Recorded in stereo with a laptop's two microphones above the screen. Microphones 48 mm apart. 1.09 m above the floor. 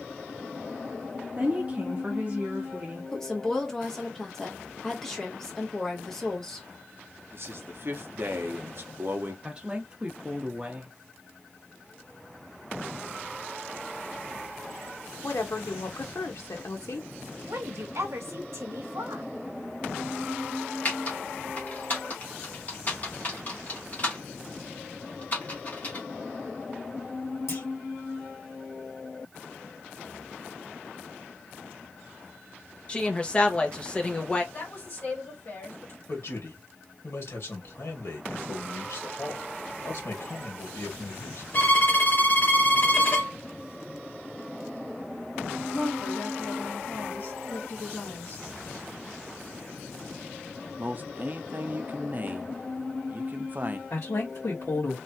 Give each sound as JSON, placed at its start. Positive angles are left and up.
{"t": 1.4, "sound": "a woman speaking", "side_deg": -35, "distance_m": 0.7}
{"t": 3.1, "sound": "a woman speaking", "side_deg": 10, "distance_m": 0.9}
{"t": 7.3, "sound": "a man speaking", "side_deg": -55, "distance_m": 0.6}
{"t": 9.4, "sound": "a woman speaking", "side_deg": -20, "distance_m": 0.6}
{"t": 15.2, "sound": "a woman speaking", "side_deg": 80, "distance_m": 1.0}
{"t": 17.5, "sound": "a woman speaking", "side_deg": -70, "distance_m": 0.8}
{"t": 20.9, "sound": "typing on a keyboard", "side_deg": 40, "distance_m": 1.2}
{"t": 27.5, "sound": "a clunk", "side_deg": 85, "distance_m": 1.3}
{"t": 32.9, "sound": "a woman speaking", "side_deg": 25, "distance_m": 0.6}
{"t": 34.5, "sound": "a woman speaking", "side_deg": 50, "distance_m": 1.7}
{"t": 36.1, "sound": "a man speaking", "side_deg": 70, "distance_m": 1.6}
{"t": 41.5, "sound": "a violin", "side_deg": 50, "distance_m": 1.2}
{"t": 45.7, "sound": "a woman speaking", "side_deg": 50, "distance_m": 1.9}
{"t": 50.8, "sound": "a man speaking", "side_deg": -40, "distance_m": 0.5}
{"t": 53.9, "sound": "a woman speaking", "side_deg": 70, "distance_m": 1.4}